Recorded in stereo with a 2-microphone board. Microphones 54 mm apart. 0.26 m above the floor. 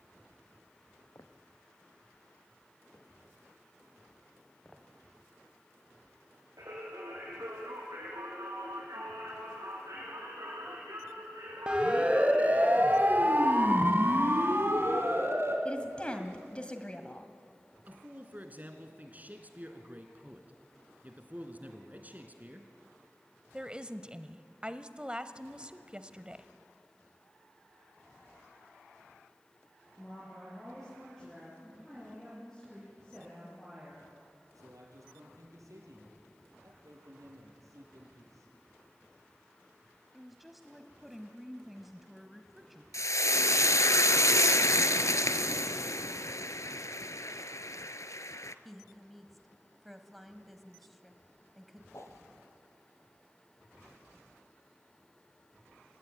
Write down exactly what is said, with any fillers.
It is damned disagreeable. A fool, for example, thinks Shakespeare a great poet, yet the fool has never read Shakespeare. There isn't any. I used the last in the soup yesterday. It was just like putting green things into a refrigerator. He had come east for a flying business trip and could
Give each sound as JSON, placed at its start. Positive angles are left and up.
{"t": 1.1, "sound": "footsteps", "side_deg": 80, "distance_m": 1.2}
{"t": 6.6, "sound": "singing", "side_deg": -75, "distance_m": 5.5}
{"t": 11.7, "sound": "a siren", "side_deg": -20, "distance_m": 2.0}
{"t": 15.7, "sound": "a woman speaking", "side_deg": 20, "distance_m": 1.5}
{"t": 17.9, "sound": "a man speaking", "side_deg": -30, "distance_m": 2.5}
{"t": 23.5, "sound": "a woman speaking", "side_deg": -20, "distance_m": 0.9}
{"t": 30.0, "sound": "a woman speaking", "side_deg": 5, "distance_m": 6.5}
{"t": 34.5, "sound": "a man speaking", "side_deg": -75, "distance_m": 7.5}
{"t": 40.1, "sound": "a woman speaking", "side_deg": -5, "distance_m": 1.2}
{"t": 42.9, "sound": "frying", "side_deg": 70, "distance_m": 0.8}
{"t": 48.6, "sound": "a woman speaking", "side_deg": 0, "distance_m": 1.6}
{"t": 51.9, "sound": "a whoosh", "side_deg": 60, "distance_m": 3.0}